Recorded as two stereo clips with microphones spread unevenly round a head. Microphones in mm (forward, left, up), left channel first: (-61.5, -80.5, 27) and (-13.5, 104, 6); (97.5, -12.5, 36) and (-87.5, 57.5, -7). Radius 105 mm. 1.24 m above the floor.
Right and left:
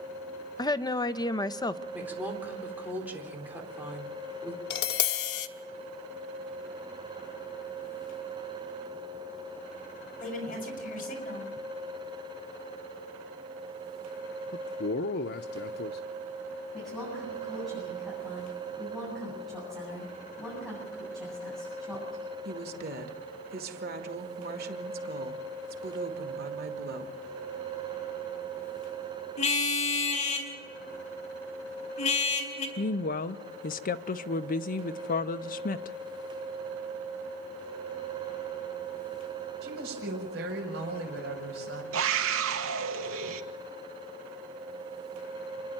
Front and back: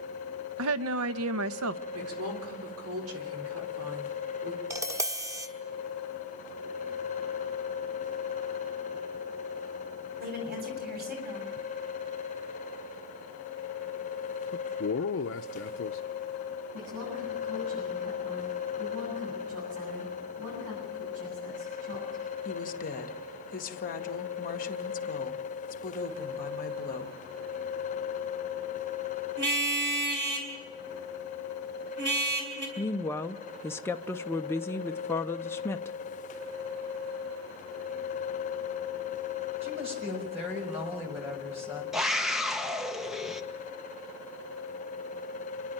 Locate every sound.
0.6 s a woman speaking: 175° right, 0.8 m
1.9 s a woman speaking: 155° left, 4 m
4.7 s tapping: 120° right, 1.2 m
10.2 s a woman speaking: 150° right, 7 m
14.5 s a man speaking: 60° right, 0.7 m
16.7 s a woman speaking: 165° left, 8.5 m
22.4 s a woman speaking: 30° left, 2 m
29.4 s a car horn: 160° right, 4 m
32.8 s a woman speaking: 110° right, 0.6 m
39.6 s a woman speaking: 95° left, 5 m
41.9 s a scream: 75° left, 1.7 m